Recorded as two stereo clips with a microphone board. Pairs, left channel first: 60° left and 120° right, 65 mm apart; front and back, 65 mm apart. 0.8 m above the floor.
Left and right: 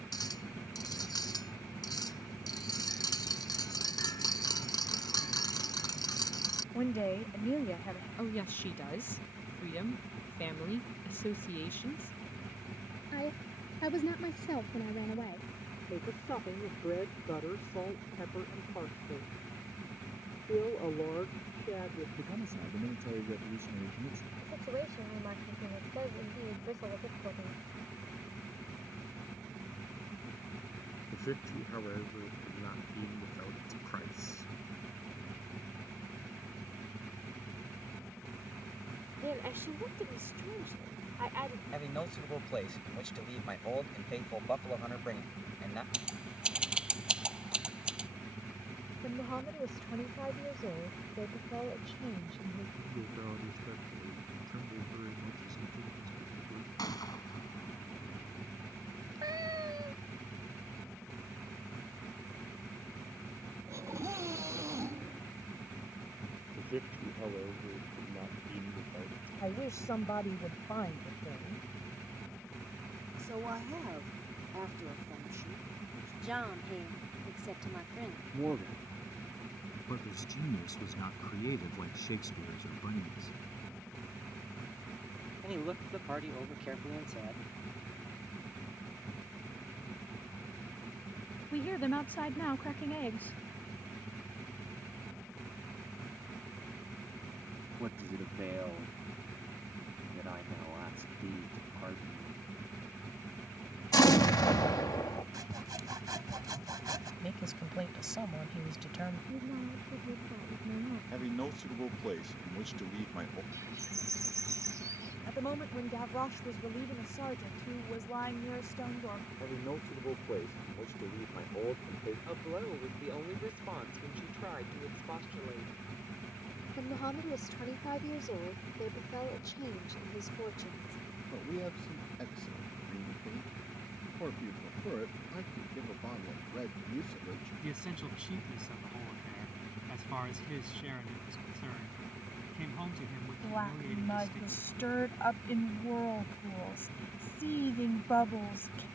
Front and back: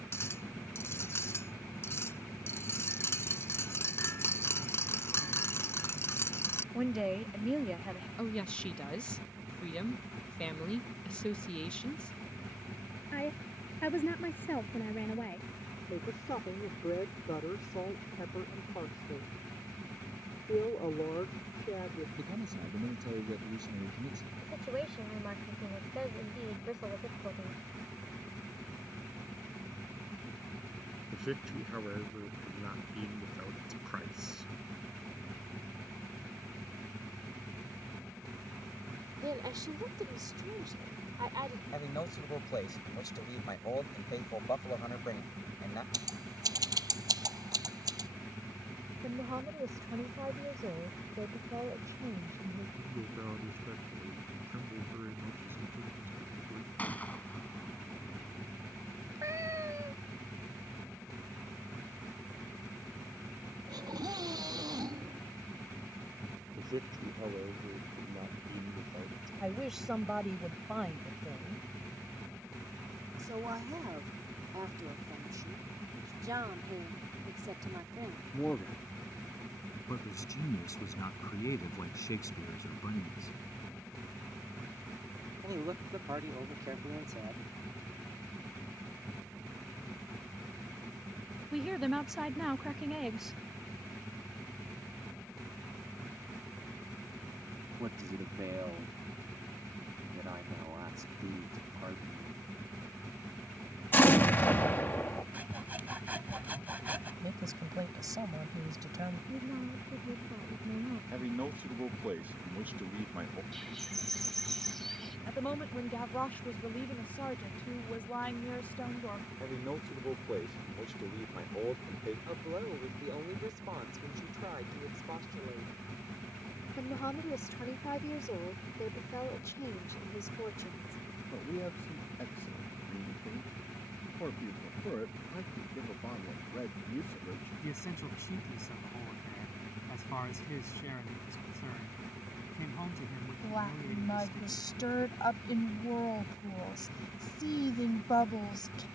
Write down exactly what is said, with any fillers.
One day, Amelia had a... Oh, yes, she does. Freedom, family, associations. I... I was not myself when I ran away. Make a stuffing with bread, butter, salt, pepper, and parsley. Fill a large shad with... The genocide, the military revolutionary committee. The situation, remarked the Phoenix, does indeed bristle with difficulties. The victory, however, had not been without its price. Then, as she looked at me strangely, I added, having no suitable place in which to leave my old and faithful buffalo hunter Brigham, and not... When Muhammad was twenty-five years old, there befell a change in his... Bingo bowed respectfully, and trembled very much as he took Mister Pickwick. The victory, however, had not been without it. I wish somebody would find the thing. So I have, after a fashion. Which John hailed, except to my friend Morgan. But his genius was not creative like Shakespeare's or Bunyan's. And he looked the party over carefully and said, We hear them outside now cracking eggs. What does it avail that I now ask thee to pardon me? Make his complaint to someone he was determined. He acknowledged that he had fought with no help. Having no suitable place in which to leave my own... At the moment when Gavroche was relieving a sergeant who was lying near a stone door. Having no suitable place in which to leave my old and faithful... A blow was the only response when she tried to expostulate. When Muhammad was twenty-five years old, there befell a change in his fortunes. But we have some excellent green paint. Or if you prefer it, I can give a bottle of red mucilage. The essential cheapness of the whole affair, as far as his share in it was concerned, came home to him with Black humiliating mud distinction. Was stirred up in whirlpools, seething bubbles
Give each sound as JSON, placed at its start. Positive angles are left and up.
{"t": 0.1, "sound": "a clink", "azimuth_deg": 55}
{"t": 6.7, "sound": "a woman speaking", "azimuth_deg": 100}
{"t": 8.2, "sound": "a woman speaking", "azimuth_deg": 60}
{"t": 13.1, "sound": "a woman speaking", "azimuth_deg": 60}
{"t": 15.9, "sound": "a woman speaking", "azimuth_deg": 10}
{"t": 22.2, "sound": "a man speaking", "azimuth_deg": -170}
{"t": 24.4, "sound": "a woman speaking", "azimuth_deg": -95}
{"t": 31.1, "sound": "a man speaking", "azimuth_deg": 100}
{"t": 39.1, "sound": "a woman speaking", "azimuth_deg": -175}
{"t": 41.7, "sound": "a man speaking", "azimuth_deg": -20}
{"t": 45.9, "sound": "scissors", "azimuth_deg": 165}
{"t": 49.0, "sound": "a woman speaking", "azimuth_deg": 145}
{"t": 52.8, "sound": "a man speaking", "azimuth_deg": -125}
{"t": 56.8, "sound": "a gunshot", "azimuth_deg": 70}
{"t": 58.9, "sound": "a cat meowing", "azimuth_deg": -135}
{"t": 63.7, "sound": "a scream", "azimuth_deg": -165}
{"t": 66.6, "sound": "a man speaking", "azimuth_deg": 175}
{"t": 69.4, "sound": "a woman speaking", "azimuth_deg": 100}
{"t": 73.2, "sound": "a woman speaking", "azimuth_deg": -160}
{"t": 76.2, "sound": "a woman speaking", "azimuth_deg": 160}
{"t": 78.3, "sound": "a man speaking", "azimuth_deg": -65}
{"t": 79.9, "sound": "a man speaking", "azimuth_deg": 35}
{"t": 85.4, "sound": "a man speaking", "azimuth_deg": 165}
{"t": 91.5, "sound": "a woman speaking", "azimuth_deg": 100}
{"t": 97.8, "sound": "a man speaking", "azimuth_deg": -170}
{"t": 103.9, "sound": "an explosion", "azimuth_deg": 60}
{"t": 105.3, "sound": "sawing", "azimuth_deg": -115}
{"t": 107.2, "sound": "a woman speaking", "azimuth_deg": 155}
{"t": 109.3, "sound": "a woman speaking", "azimuth_deg": -125}
{"t": 111.1, "sound": "a man speaking", "azimuth_deg": 155}
{"t": 113.5, "sound": "a bird", "azimuth_deg": -85}
{"t": 115.3, "sound": "a woman speaking", "azimuth_deg": 60}
{"t": 119.4, "sound": "a man speaking", "azimuth_deg": 95}
{"t": 122.3, "sound": "a woman speaking", "azimuth_deg": 170}
{"t": 126.8, "sound": "a woman speaking", "azimuth_deg": 45}
{"t": 131.3, "sound": "a man speaking", "azimuth_deg": -5}
{"t": 137.6, "sound": "a man speaking", "azimuth_deg": -45}
{"t": 143.4, "sound": "a woman speaking", "azimuth_deg": 5}